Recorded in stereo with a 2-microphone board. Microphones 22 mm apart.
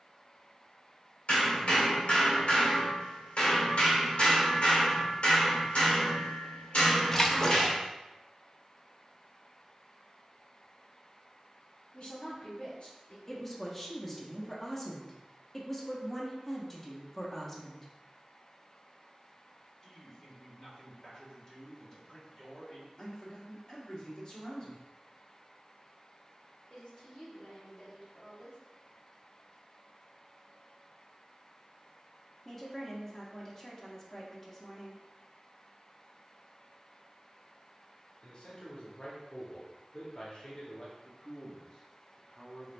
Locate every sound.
1.3 s hammering: 70° left (ahead or behind), 1.4 m
7.1 s a splash: 20° left (ahead or behind), 0.5 m
11.9 s a woman speaking: 55° left (ahead or behind), 1.2 m
13.3 s a woman speaking: 10° left (ahead or behind), 0.7 m
19.8 s a man speaking: 30° left (ahead or behind), 1.4 m
23.0 s a man speaking: 40° left (ahead or behind), 1.2 m
26.7 s a woman speaking: 50° left (ahead or behind), 1.6 m
32.5 s a woman speaking: 20° left (ahead or behind), 0.8 m
38.2 s a man speaking: 45° left (ahead or behind), 0.7 m
41.0 s a man speaking: 30° left (ahead or behind), 0.6 m